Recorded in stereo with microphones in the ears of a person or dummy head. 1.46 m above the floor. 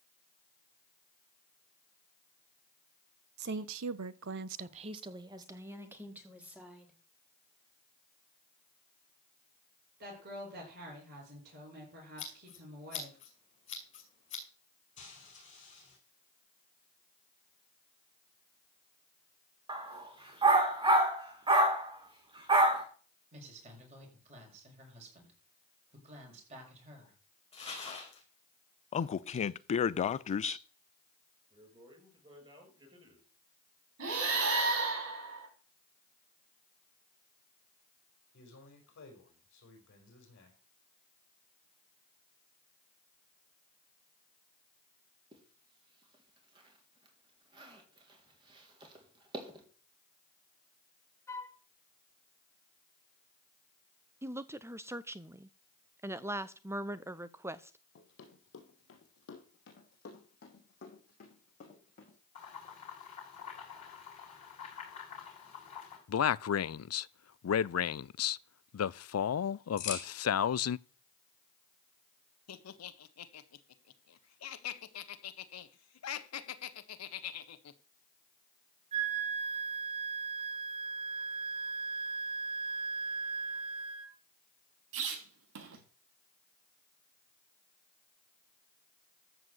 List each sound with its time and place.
3.4 s a woman speaking: 60° right (ahead or behind), 1.0 m; by 6.9 s centre (ahead or behind), 3.5 m
10.0 s a woman speaking: 45° right (ahead or behind), 5.5 m
12.2 s scissors: 30° left (ahead or behind), 2 m
15.0 s frying: 30° left (ahead or behind), 4.5 m
19.7 s a dog barking: 30° right (ahead or behind), 1.9 m
23.3 s a woman speaking: 30° right (ahead or behind), 6.5 m
27.5 s crumpling: 25° left (ahead or behind), 3.5 m
28.9 s a man speaking: 30° left (ahead or behind), 0.5 m
31.5 s a man speaking: 15° right (ahead or behind), 7 m
34.0 s breathing: 60° right (ahead or behind), 5 m
38.3 s a man speaking: 55° left (ahead or behind), 4.5 m
45.3 s a zipper: 20° right (ahead or behind), 3.5 m
51.3 s a flute: 10° left (ahead or behind), 1.4 m
54.2 s a woman speaking: 20° right (ahead or behind), 0.7 m
58.0 s running footsteps: 60° left (ahead or behind), 3 m; by 62.2 s 30° left (ahead or behind), 5 m
62.4 s boiling: 30° left (ahead or behind), 5.5 m
66.1 s a man speaking: 70° left (ahead or behind), 0.5 m
69.8 s a crack: 55° left (ahead or behind), 3.5 m
72.5 s laughter: 85° left, 1.4 m
78.9 s a flute: 25° right (ahead or behind), 1.7 m
84.9 s a squeak: 60° right (ahead or behind), 1.3 m